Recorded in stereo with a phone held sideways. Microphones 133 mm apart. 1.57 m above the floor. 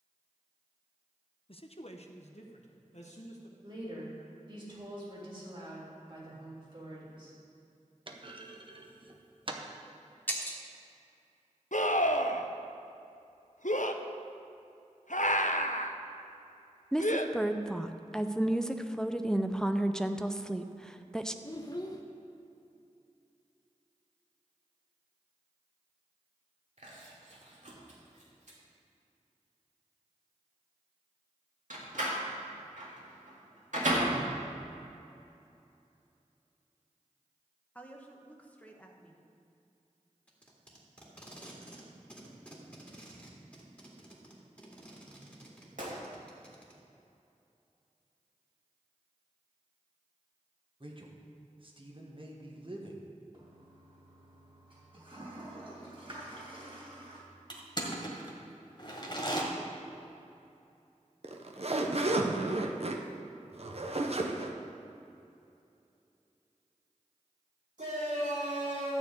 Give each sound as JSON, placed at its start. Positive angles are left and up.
{"t": 1.5, "sound": "a man speaking", "side_deg": 45, "distance_m": 0.6}
{"t": 3.6, "sound": "a woman speaking", "side_deg": -35, "distance_m": 3.5}
{"t": 8.1, "sound": "a clunk", "side_deg": -40, "distance_m": 0.8}
{"t": 10.3, "sound": "breaking glass", "side_deg": 15, "distance_m": 1.2}
{"t": 11.7, "sound": "a scream", "side_deg": 75, "distance_m": 0.8}
{"t": 16.9, "sound": "a woman speaking", "side_deg": 5, "distance_m": 0.5}
{"t": 21.4, "sound": "a child speaking", "side_deg": 30, "distance_m": 0.7}
{"t": 26.8, "sound": "chewing", "side_deg": -65, "distance_m": 2.0}
{"t": 31.7, "sound": "a door slam", "side_deg": -75, "distance_m": 2.0}
{"t": 37.8, "sound": "a woman speaking", "side_deg": 10, "distance_m": 1.1}
{"t": 40.3, "sound": "tape being pulled", "side_deg": 10, "distance_m": 2.0}
{"t": 45.8, "sound": "a gunshot", "side_deg": -85, "distance_m": 2.5}
{"t": 50.8, "sound": "a man speaking", "side_deg": -40, "distance_m": 1.5}
{"t": 53.3, "sound": "a toilet flushing", "side_deg": -40, "distance_m": 3.0}
{"t": 57.5, "sound": "crushing", "side_deg": 35, "distance_m": 1.7}
{"t": 61.2, "sound": "a zipper", "side_deg": -50, "distance_m": 0.8}
{"t": 67.8, "sound": "a shout", "side_deg": -80, "distance_m": 3.0}